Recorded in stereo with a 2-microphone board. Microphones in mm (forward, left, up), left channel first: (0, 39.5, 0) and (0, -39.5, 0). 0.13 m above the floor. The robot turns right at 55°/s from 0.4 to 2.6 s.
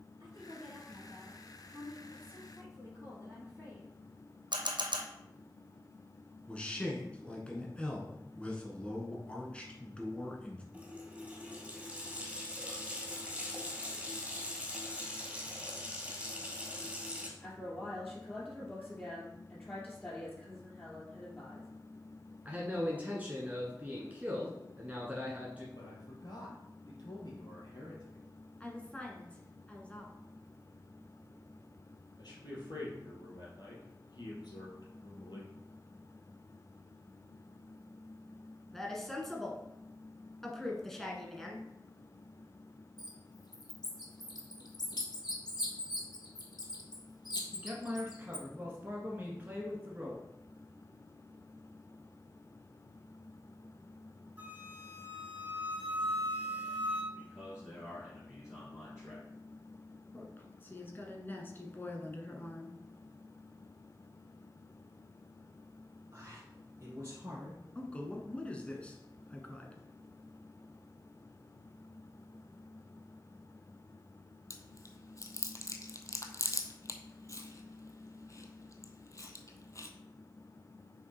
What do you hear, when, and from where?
0.2 s a woman speaking: 75° right, 2.5 m; by 3.9 s 45° left, 2.5 m
4.5 s a camera shutter: 80° right, 1.0 m
6.5 s a man speaking: 15° left (ahead or behind), 1.3 m
10.7 s a running tap: 15° right (ahead or behind), 1.8 m
17.4 s a woman speaking: 25° left (ahead or behind), 2.5 m
22.4 s a man speaking: 20° right (ahead or behind), 1.3 m
25.8 s a man speaking: 65° left (ahead or behind), 3.5 m
28.6 s a woman speaking: 15° left (ahead or behind), 1.2 m
32.2 s a man speaking: 65° left (ahead or behind), 3 m
38.7 s a woman speaking: 5° left (ahead or behind), 1.2 m
43.0 s a bird: 60° left (ahead or behind), 1.1 m
47.5 s a man speaking: 20° right (ahead or behind), 1.3 m
54.4 s a flute: 25° right (ahead or behind), 2.0 m
57.1 s a man speaking: 40° left (ahead or behind), 2.5 m
60.1 s a woman speaking: 25° left (ahead or behind), 1.2 m
66.1 s a man speaking: 35° right (ahead or behind), 1.7 m
67.8 s a man speaking: 15° left (ahead or behind), 1.0 m
74.5 s chewing: 45° left (ahead or behind), 0.7 m